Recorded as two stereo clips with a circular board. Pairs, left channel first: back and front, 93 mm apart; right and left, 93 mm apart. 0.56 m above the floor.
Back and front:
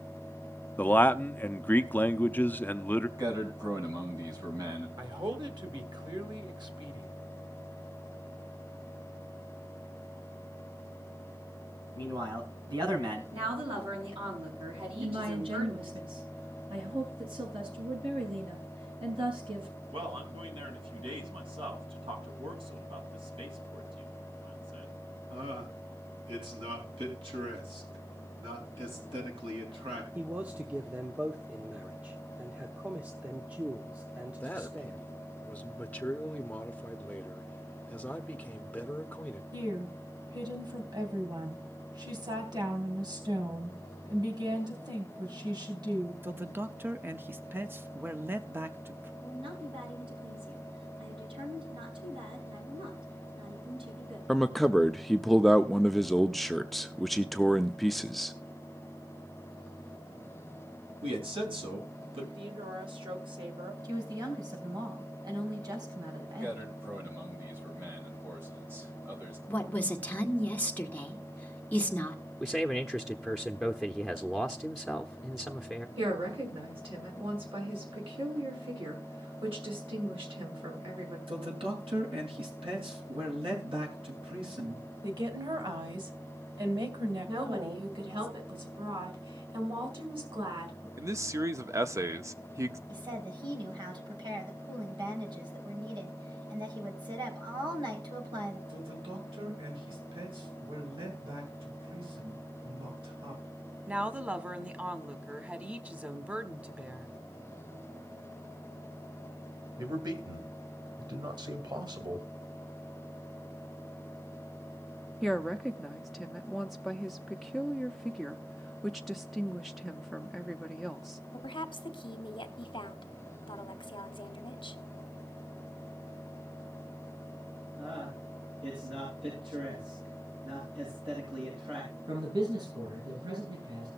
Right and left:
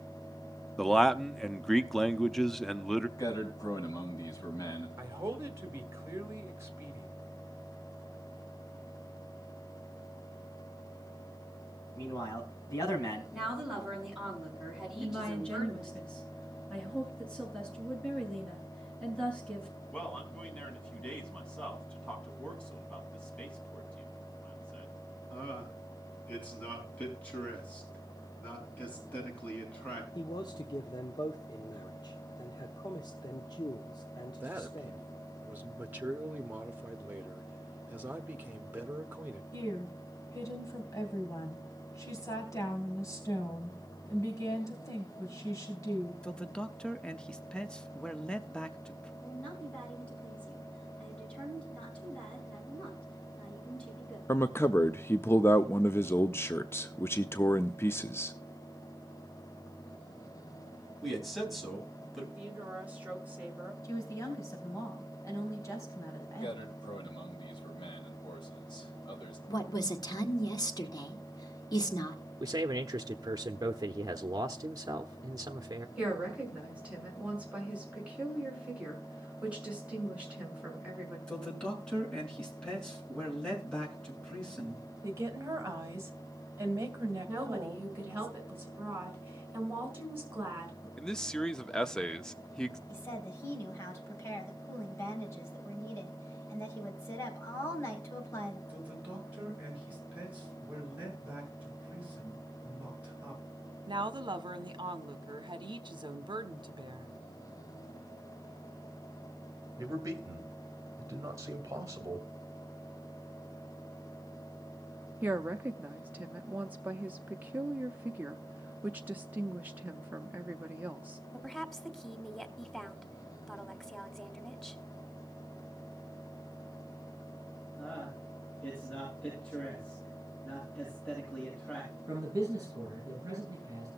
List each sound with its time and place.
0.8 s a man speaking: 175° right, 0.6 m
3.2 s a man speaking: 45° right, 3.5 m
5.0 s a man speaking: 30° left, 1.9 m
11.9 s a man speaking: 35° right, 4 m
13.3 s a woman speaking: 5° left, 6.5 m
15.0 s a woman speaking: 10° right, 7 m
19.9 s a man speaking: 15° right, 4 m
25.3 s a man speaking: 15° right, 6 m
30.1 s a man speaking: 70° right, 1.0 m
34.4 s a man speaking: 130° left, 0.9 m
39.5 s a woman speaking: 35° right, 3.5 m
46.2 s a man speaking: 25° right, 0.7 m
49.2 s a woman speaking: 15° right, 6.5 m
54.3 s a man speaking: 95° right, 0.6 m
61.0 s a man speaking: straight ahead, 3.5 m
62.4 s a woman speaking: 15° left, 2.5 m
63.8 s a woman speaking: 40° right, 3.5 m
66.4 s a man speaking: 60° right, 3 m
69.5 s a woman speaking: 115° right, 1.6 m
72.4 s a man speaking: 90° left, 0.7 m
76.0 s a woman speaking: 15° left, 6.5 m
81.3 s a man speaking: 10° right, 6 m
85.0 s a woman speaking: 35° left, 2.5 m
87.3 s a woman speaking: 25° left, 5 m
91.0 s a man speaking: 15° right, 0.7 m
92.9 s a woman speaking: 35° right, 3.5 m
98.7 s a man speaking: 20° left, 9 m
103.9 s a woman speaking: 75° left, 1.2 m
109.8 s a man speaking: 40° left, 2.5 m
115.2 s a woman speaking: 95° left, 0.6 m
121.3 s a woman speaking: 175° right, 1.3 m
127.8 s a man speaking: 15° right, 7 m
132.1 s a man speaking: 35° left, 5.5 m